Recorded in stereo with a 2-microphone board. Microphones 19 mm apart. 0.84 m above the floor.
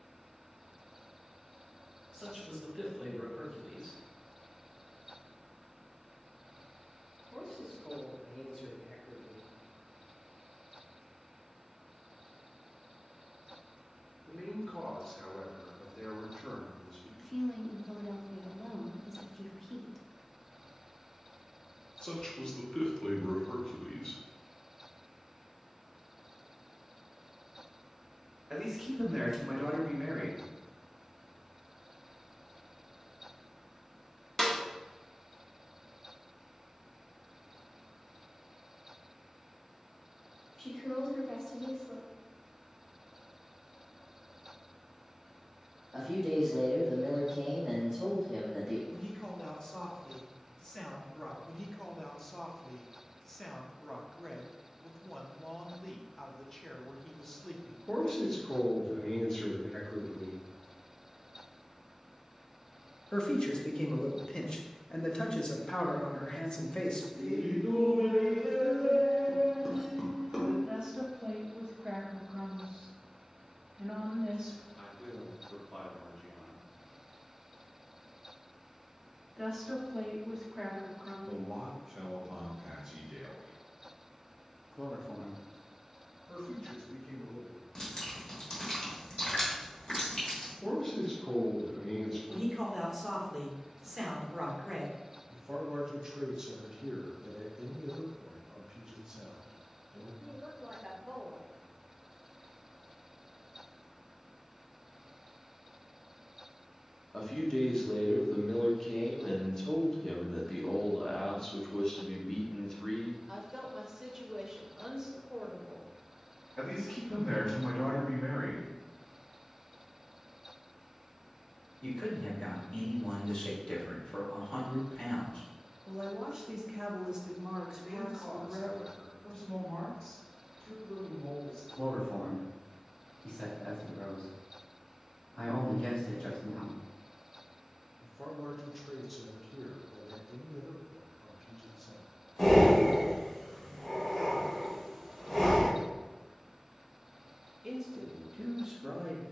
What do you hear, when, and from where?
2.2 s a man speaking: 20° right (ahead or behind), 0.9 m
7.3 s a man speaking: 25° left (ahead or behind), 0.8 m
14.3 s a man speaking: 30° left (ahead or behind), 1.4 m
17.2 s a woman speaking: 10° left (ahead or behind), 0.5 m
22.0 s a man speaking: 45° left (ahead or behind), 1.0 m
28.5 s a man speaking: 10° right (ahead or behind), 1.1 m
34.4 s a snare drum: 25° left (ahead or behind), 0.8 m
40.6 s a woman speaking: 25° left (ahead or behind), 1.4 m
45.9 s a man speaking: 5° right (ahead or behind), 1.2 m
48.9 s a man speaking: 35° left (ahead or behind), 1.0 m
51.5 s a man speaking: 15° left (ahead or behind), 0.6 m
57.9 s a man speaking: 20° left (ahead or behind), 1.0 m
63.1 s a man speaking: 50° left (ahead or behind), 0.6 m
67.1 s laughter: 10° right (ahead or behind), 0.8 m
70.6 s a woman speaking: 45° right (ahead or behind), 0.6 m
74.8 s a man speaking: 35° left (ahead or behind), 1.2 m
79.4 s a woman speaking: centre (ahead or behind), 1.2 m
81.3 s a man speaking: 20° right (ahead or behind), 0.8 m
84.7 s a man speaking: 40° left (ahead or behind), 0.5 m
86.3 s a man speaking: 55° left (ahead or behind), 1.8 m
87.8 s dripping: 35° left (ahead or behind), 1.2 m
90.6 s a man speaking: 15° left (ahead or behind), 0.8 m
92.3 s a man speaking: 5° right (ahead or behind), 0.8 m
95.3 s a man speaking: 30° right (ahead or behind), 0.8 m
100.2 s a woman speaking: 35° right (ahead or behind), 0.8 m
107.1 s a man speaking: 30° left (ahead or behind), 0.7 m
113.3 s a woman speaking: 25° right (ahead or behind), 0.7 m
116.6 s a man speaking: 45° left (ahead or behind), 1.5 m
121.8 s a man speaking: 55° left (ahead or behind), 1.2 m
125.9 s a woman speaking: 25° right (ahead or behind), 0.7 m
127.8 s a man speaking: 5° right (ahead or behind), 0.7 m
129.2 s a woman speaking: 35° left (ahead or behind), 1.7 m
131.7 s a man speaking: 60° left (ahead or behind), 1.6 m
138.0 s a man speaking: centre (ahead or behind), 0.6 m
142.4 s breathing: 15° left (ahead or behind), 1.1 m
147.6 s a man speaking: 20° right (ahead or behind), 1.4 m